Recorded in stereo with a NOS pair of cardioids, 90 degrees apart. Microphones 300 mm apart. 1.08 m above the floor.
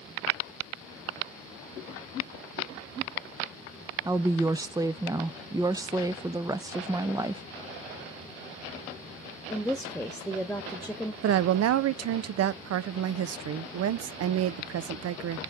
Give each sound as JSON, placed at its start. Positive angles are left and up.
{"t": 4.0, "sound": "a woman speaking", "azimuth_deg": -10, "distance_m": 0.6}
{"t": 9.5, "sound": "a woman speaking", "azimuth_deg": 0, "distance_m": 1.3}
{"t": 11.2, "sound": "a woman speaking", "azimuth_deg": -60, "distance_m": 0.7}